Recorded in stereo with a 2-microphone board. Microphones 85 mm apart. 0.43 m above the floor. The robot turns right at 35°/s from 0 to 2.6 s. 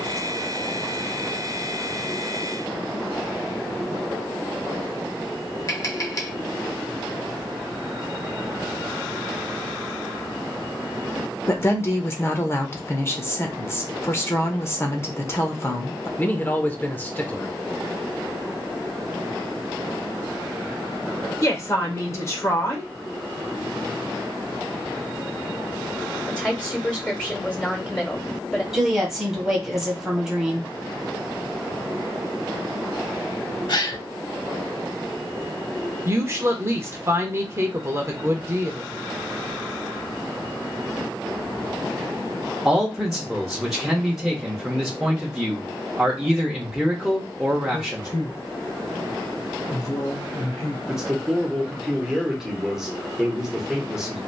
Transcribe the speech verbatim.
But Dundee was not allowed to finish his sentence, for Strawn was summoned to the telephone. Minnie had always been a stickler. Yes, I mean to try. The typed superscription was non-committal, but Juliet seemed awake as if from a dream. You shall at least find me capable of a good deal. All principles which can be taken from this point of view are either empirical or rational. It's the horrible peculiarity was that it was the faintness of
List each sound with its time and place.
5.7 s tapping: 40° left (ahead or behind), 1.2 m
11.5 s a woman speaking: 30° left (ahead or behind), 0.9 m
16.2 s a man speaking: 20° left (ahead or behind), 0.9 m
21.4 s a woman speaking: 35° left (ahead or behind), 1.3 m
26.3 s a woman speaking: 10° left (ahead or behind), 1.5 m
28.7 s a woman speaking: 5° right (ahead or behind), 1.9 m
33.7 s a gasp: 55° left (ahead or behind), 0.7 m
36.0 s a woman speaking: 30° right (ahead or behind), 0.9 m
42.6 s a man speaking: 5° right (ahead or behind), 0.9 m
47.7 s a man speaking: 45° left (ahead or behind), 1.3 m
50.9 s a man speaking: 5° right (ahead or behind), 1.2 m